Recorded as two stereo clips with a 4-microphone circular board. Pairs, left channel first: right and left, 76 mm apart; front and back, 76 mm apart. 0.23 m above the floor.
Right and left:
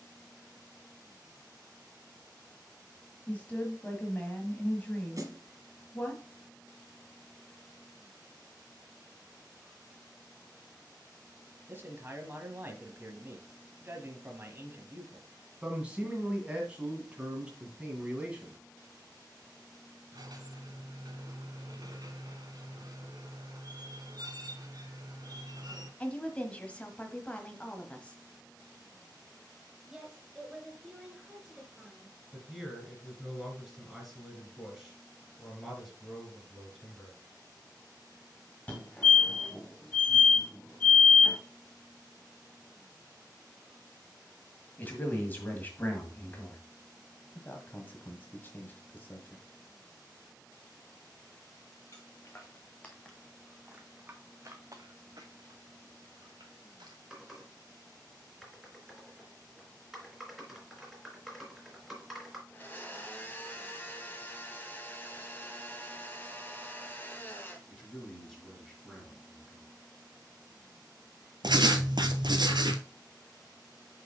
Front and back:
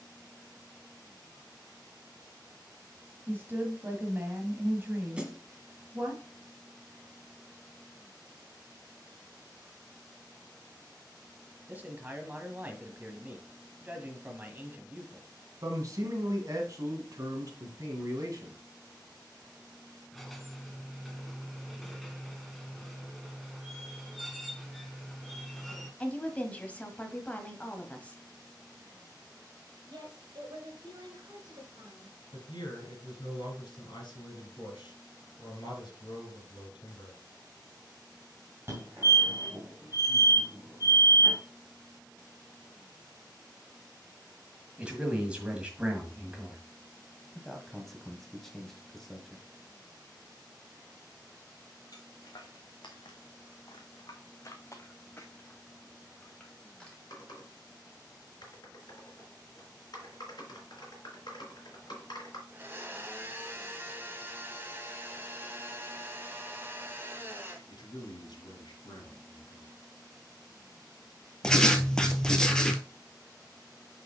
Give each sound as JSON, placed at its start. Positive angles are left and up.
{"t": 3.3, "sound": "a woman speaking", "azimuth_deg": -140, "distance_m": 1.7}
{"t": 5.2, "sound": "a snare drum", "azimuth_deg": 105, "distance_m": 1.3}
{"t": 11.7, "sound": "a man speaking", "azimuth_deg": 130, "distance_m": 1.3}
{"t": 15.6, "sound": "a man speaking", "azimuth_deg": 160, "distance_m": 1.8}
{"t": 20.1, "sound": "a squeak", "azimuth_deg": 85, "distance_m": 1.0}
{"t": 26.0, "sound": "a woman speaking", "azimuth_deg": -40, "distance_m": 1.0}
{"t": 29.8, "sound": "a woman speaking", "azimuth_deg": 170, "distance_m": 3.0}
{"t": 32.3, "sound": "a man speaking", "azimuth_deg": 0, "distance_m": 3.5}
{"t": 38.7, "sound": "a fire alarm", "azimuth_deg": -155, "distance_m": 2.5}
{"t": 44.8, "sound": "a man speaking", "azimuth_deg": -120, "distance_m": 1.8}
{"t": 47.4, "sound": "a man speaking", "azimuth_deg": -80, "distance_m": 1.3}
{"t": 51.9, "sound": "footsteps", "azimuth_deg": -35, "distance_m": 1.6}
{"t": 57.1, "sound": "typing on a keyboard", "azimuth_deg": 5, "distance_m": 3.5}
{"t": 62.5, "sound": "a blender", "azimuth_deg": -135, "distance_m": 1.1}
{"t": 67.7, "sound": "a man speaking", "azimuth_deg": -10, "distance_m": 3.0}
{"t": 71.4, "sound": "writing", "azimuth_deg": 80, "distance_m": 0.8}